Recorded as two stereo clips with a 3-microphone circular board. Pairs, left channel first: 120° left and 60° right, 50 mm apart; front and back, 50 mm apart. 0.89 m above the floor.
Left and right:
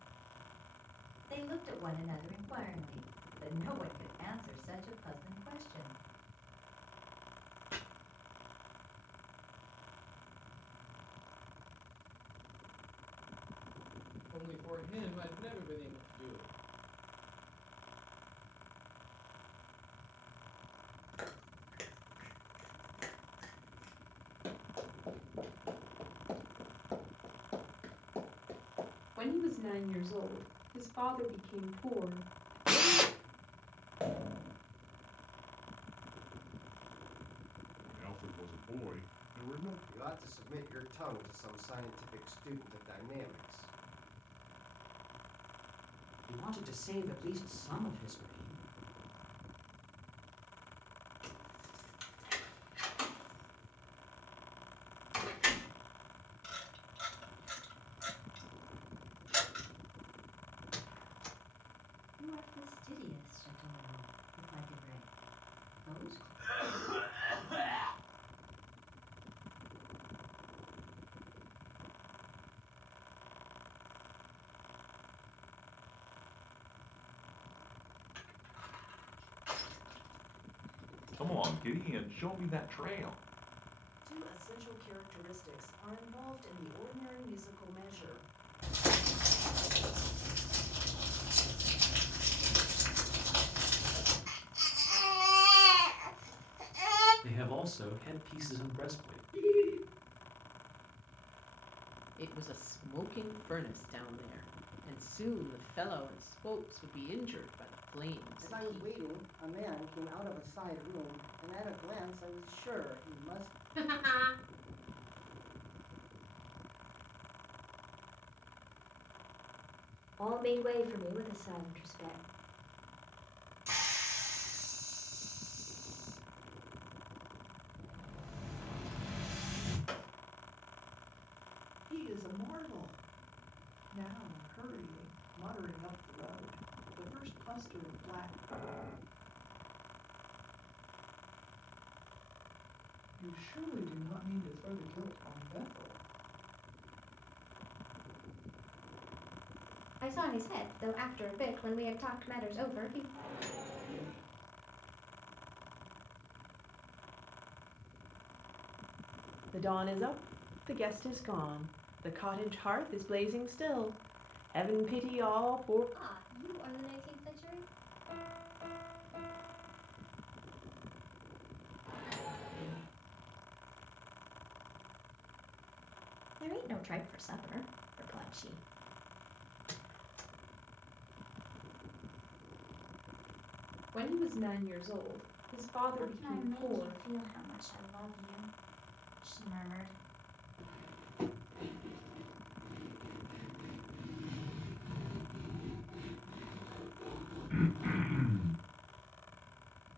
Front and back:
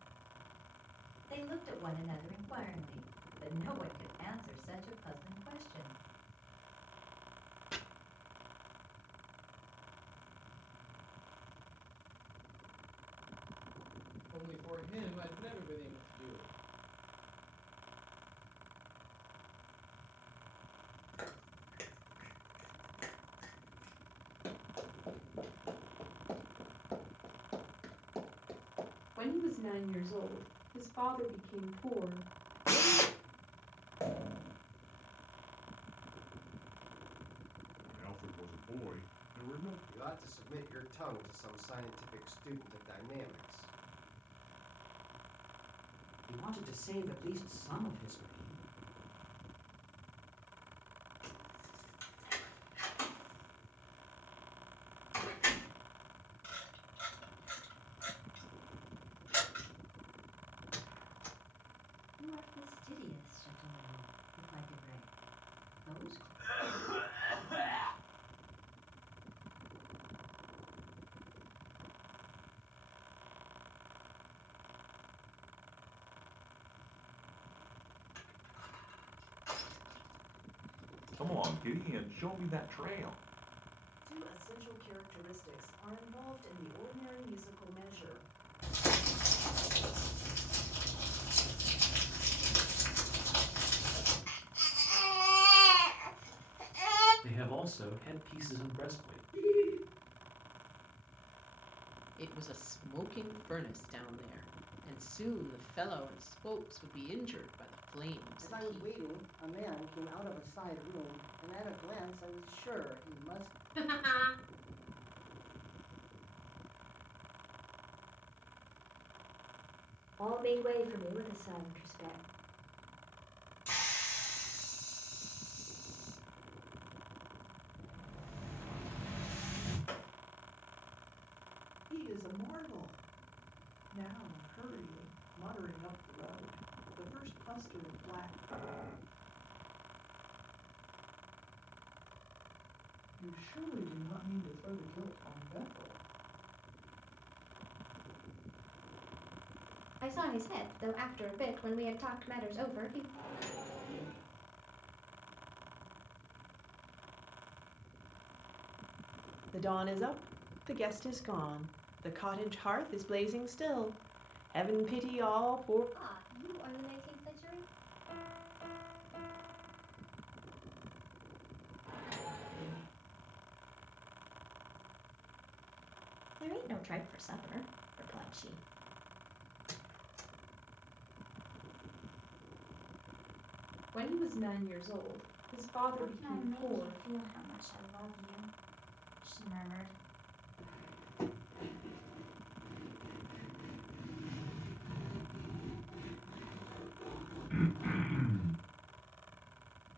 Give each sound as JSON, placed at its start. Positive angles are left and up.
{"t": 1.3, "sound": "a woman speaking", "azimuth_deg": -15, "distance_m": 1.8}
{"t": 7.7, "sound": "chopping", "azimuth_deg": -100, "distance_m": 0.5}
{"t": 14.3, "sound": "a man speaking", "azimuth_deg": 180, "distance_m": 1.0}
{"t": 21.1, "sound": "chewing", "azimuth_deg": 15, "distance_m": 0.7}
{"t": 24.4, "sound": "running footsteps", "azimuth_deg": -30, "distance_m": 1.8}
{"t": 29.2, "sound": "a woman speaking", "azimuth_deg": 20, "distance_m": 2.0}
{"t": 32.7, "sound": "a drill", "azimuth_deg": 15, "distance_m": 0.5}
{"t": 34.0, "sound": "a pop", "azimuth_deg": 5, "distance_m": 0.7}
{"t": 37.8, "sound": "a man speaking", "azimuth_deg": 20, "distance_m": 0.8}
{"t": 39.9, "sound": "a man speaking", "azimuth_deg": -25, "distance_m": 1.0}
{"t": 46.3, "sound": "a woman speaking", "azimuth_deg": 40, "distance_m": 1.1}
{"t": 51.2, "sound": "keys jangling", "azimuth_deg": 20, "distance_m": 1.6}
{"t": 56.4, "sound": "a camera shutter", "azimuth_deg": 40, "distance_m": 1.5}
{"t": 60.7, "sound": "a squeak", "azimuth_deg": 45, "distance_m": 0.7}
{"t": 62.2, "sound": "a woman speaking", "azimuth_deg": -25, "distance_m": 1.9}
{"t": 66.4, "sound": "a cough", "azimuth_deg": 5, "distance_m": 2.0}
{"t": 78.2, "sound": "crushing", "azimuth_deg": 0, "distance_m": 1.2}
{"t": 81.2, "sound": "a man speaking", "azimuth_deg": 175, "distance_m": 0.6}
{"t": 84.0, "sound": "a woman speaking", "azimuth_deg": 25, "distance_m": 1.9}
{"t": 88.6, "sound": "crumpling", "azimuth_deg": -25, "distance_m": 1.7}
{"t": 94.3, "sound": "a baby crying", "azimuth_deg": -40, "distance_m": 1.2}
{"t": 97.2, "sound": "a man speaking", "azimuth_deg": 45, "distance_m": 1.1}
{"t": 99.3, "sound": "laughter", "azimuth_deg": 5, "distance_m": 1.3}
{"t": 102.2, "sound": "a woman speaking", "azimuth_deg": 70, "distance_m": 0.5}
{"t": 108.4, "sound": "a man speaking", "azimuth_deg": -40, "distance_m": 0.7}
{"t": 113.8, "sound": "laughter", "azimuth_deg": -50, "distance_m": 1.3}
{"t": 120.2, "sound": "a woman speaking", "azimuth_deg": -150, "distance_m": 1.0}
{"t": 123.7, "sound": "a hiss", "azimuth_deg": -40, "distance_m": 0.7}
{"t": 127.7, "sound": "an explosion", "azimuth_deg": 20, "distance_m": 2.0}
{"t": 129.9, "sound": "a gunshot", "azimuth_deg": 45, "distance_m": 0.6}
{"t": 131.9, "sound": "a woman speaking", "azimuth_deg": 15, "distance_m": 1.6}
{"t": 138.5, "sound": "boiling", "azimuth_deg": 145, "distance_m": 0.6}
{"t": 143.2, "sound": "a woman speaking", "azimuth_deg": 20, "distance_m": 2.0}
{"t": 150.0, "sound": "a woman speaking", "azimuth_deg": 155, "distance_m": 1.0}
{"t": 153.1, "sound": "a microwave", "azimuth_deg": -10, "distance_m": 1.0}
{"t": 159.5, "sound": "a woman speaking", "azimuth_deg": -100, "distance_m": 0.5}
{"t": 165.9, "sound": "a woman speaking", "azimuth_deg": 10, "distance_m": 2.0}
{"t": 168.1, "sound": "a piano", "azimuth_deg": -50, "distance_m": 1.0}
{"t": 171.8, "sound": "a microwave", "azimuth_deg": -175, "distance_m": 0.5}
{"t": 176.4, "sound": "a woman speaking", "azimuth_deg": -130, "distance_m": 0.6}
{"t": 179.7, "sound": "a squeak", "azimuth_deg": 170, "distance_m": 0.8}
{"t": 183.9, "sound": "a woman speaking", "azimuth_deg": -25, "distance_m": 1.5}
{"t": 186.0, "sound": "a woman speaking", "azimuth_deg": -130, "distance_m": 1.1}
{"t": 190.6, "sound": "cutlery clinking", "azimuth_deg": 0, "distance_m": 1.6}
{"t": 197.5, "sound": "throat clearing", "azimuth_deg": -30, "distance_m": 0.7}